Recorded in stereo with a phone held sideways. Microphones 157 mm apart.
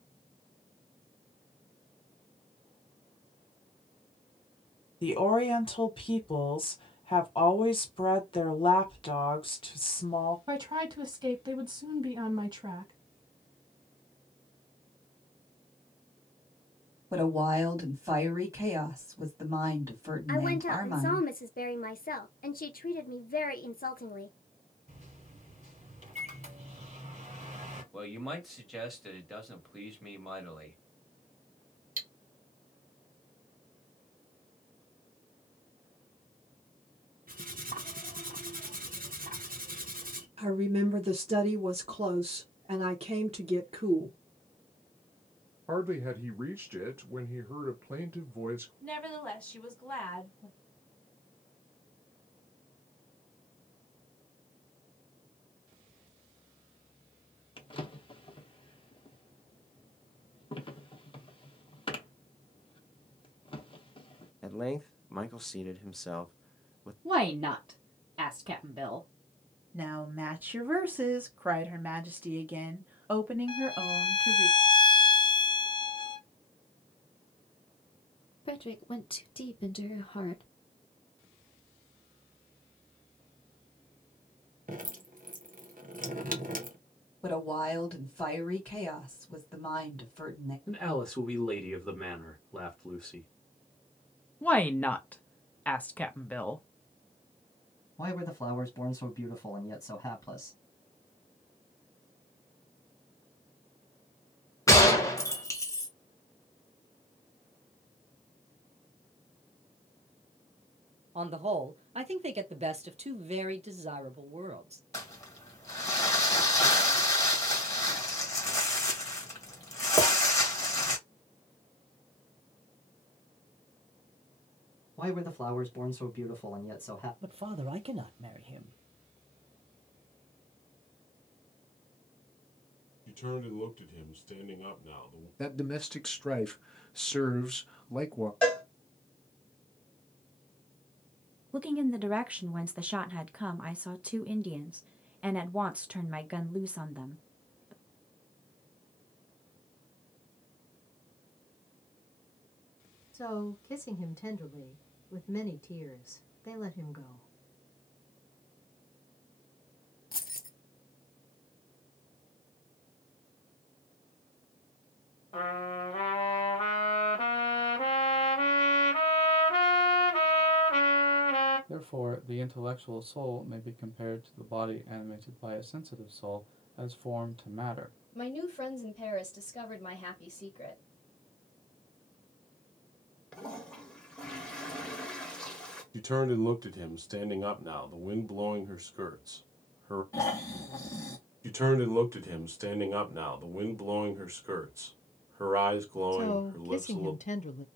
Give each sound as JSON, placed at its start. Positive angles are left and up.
{"t": 5.0, "sound": "a woman speaking", "side_deg": 35, "distance_m": 0.9}
{"t": 10.5, "sound": "a woman speaking", "side_deg": -30, "distance_m": 1.3}
{"t": 17.1, "sound": "a woman speaking", "side_deg": -20, "distance_m": 1.2}
{"t": 20.3, "sound": "a woman speaking", "side_deg": 75, "distance_m": 0.6}
{"t": 24.9, "sound": "a microwave", "side_deg": -50, "distance_m": 1.3}
{"t": 27.9, "sound": "a man speaking", "side_deg": 0, "distance_m": 1.3}
{"t": 32.0, "sound": "cutlery clinking", "side_deg": -60, "distance_m": 0.8}
{"t": 37.3, "sound": "cutlery clinking", "side_deg": -70, "distance_m": 0.7}
{"t": 40.4, "sound": "a woman speaking", "side_deg": -45, "distance_m": 0.7}
{"t": 45.7, "sound": "a man speaking", "side_deg": -15, "distance_m": 0.7}
{"t": 48.8, "sound": "a woman speaking", "side_deg": 10, "distance_m": 1.4}
{"t": 57.6, "sound": "a drawer", "side_deg": 35, "distance_m": 0.6}
{"t": 64.4, "sound": "a man speaking", "side_deg": 0, "distance_m": 0.5}
{"t": 67.0, "sound": "a woman speaking", "side_deg": -35, "distance_m": 0.7}
{"t": 69.7, "sound": "a woman speaking", "side_deg": -10, "distance_m": 0.8}
{"t": 73.5, "sound": "a violin", "side_deg": 35, "distance_m": 0.5}
{"t": 78.5, "sound": "a woman speaking", "side_deg": 35, "distance_m": 0.8}
{"t": 84.7, "sound": "dripping", "side_deg": -65, "distance_m": 0.7}
{"t": 87.2, "sound": "a woman speaking", "side_deg": 10, "distance_m": 1.3}
{"t": 90.7, "sound": "a man speaking", "side_deg": 0, "distance_m": 1.0}
{"t": 94.4, "sound": "a woman speaking", "side_deg": 10, "distance_m": 0.6}
{"t": 98.0, "sound": "a man speaking", "side_deg": 20, "distance_m": 1.5}
{"t": 104.7, "sound": "a gunshot", "side_deg": 20, "distance_m": 0.9}
{"t": 111.2, "sound": "a man speaking", "side_deg": -45, "distance_m": 0.7}
{"t": 114.9, "sound": "crumpling", "side_deg": 20, "distance_m": 1.4}
{"t": 120.0, "sound": "a clink", "side_deg": 15, "distance_m": 1.1}
{"t": 125.0, "sound": "a man speaking", "side_deg": 15, "distance_m": 1.5}
{"t": 127.2, "sound": "a man speaking", "side_deg": -40, "distance_m": 0.6}
{"t": 133.1, "sound": "a man speaking", "side_deg": 60, "distance_m": 1.2}
{"t": 135.4, "sound": "a man speaking", "side_deg": 5, "distance_m": 0.7}
{"t": 138.4, "sound": "a cowbell", "side_deg": 10, "distance_m": 1.2}
{"t": 141.5, "sound": "a woman speaking", "side_deg": -10, "distance_m": 0.6}
{"t": 153.1, "sound": "a woman speaking", "side_deg": 15, "distance_m": 0.8}
{"t": 160.1, "sound": "keys jangling", "side_deg": 80, "distance_m": 0.5}
{"t": 165.3, "sound": "a trumpet", "side_deg": 40, "distance_m": 1.0}
{"t": 171.7, "sound": "a man speaking", "side_deg": -40, "distance_m": 0.7}
{"t": 178.1, "sound": "a woman speaking", "side_deg": 30, "distance_m": 1.1}
{"t": 183.3, "sound": "a toilet flushing", "side_deg": 5, "distance_m": 0.9}
{"t": 185.9, "sound": "a man speaking", "side_deg": -25, "distance_m": 0.7}
{"t": 190.1, "sound": "snoring", "side_deg": 20, "distance_m": 0.9}
{"t": 191.4, "sound": "a man speaking", "side_deg": -20, "distance_m": 1.1}
{"t": 196.1, "sound": "a woman speaking", "side_deg": 55, "distance_m": 0.5}